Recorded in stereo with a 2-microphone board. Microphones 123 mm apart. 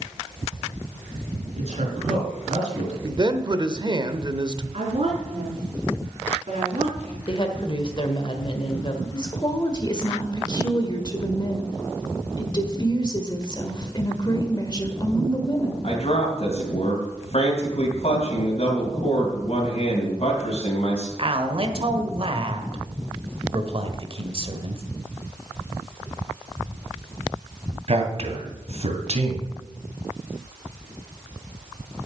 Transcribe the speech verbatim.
He then put his hand in his... I want him, but I want him. They had produced their madmen in them. This quality is not peculiar to the men. It diffuses itself in a great measure among the women. I dropped, as it were, frantically clutching the double cord with one hand and buttressing my... A little lad, replied the king's servant. Chapter thirteen.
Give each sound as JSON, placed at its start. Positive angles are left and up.
{"t": 1.6, "sound": "a woman speaking", "side_deg": -70, "distance_m": 5.0}
{"t": 3.0, "sound": "a man speaking", "side_deg": -35, "distance_m": 0.9}
{"t": 4.7, "sound": "a woman speaking", "side_deg": -60, "distance_m": 4.0}
{"t": 7.3, "sound": "a woman speaking", "side_deg": 45, "distance_m": 1.5}
{"t": 9.0, "sound": "a woman speaking", "side_deg": 35, "distance_m": 1.7}
{"t": 15.8, "sound": "a man speaking", "side_deg": 55, "distance_m": 3.0}
{"t": 21.2, "sound": "a man speaking", "side_deg": -50, "distance_m": 1.6}
{"t": 27.9, "sound": "a man speaking", "side_deg": -55, "distance_m": 2.0}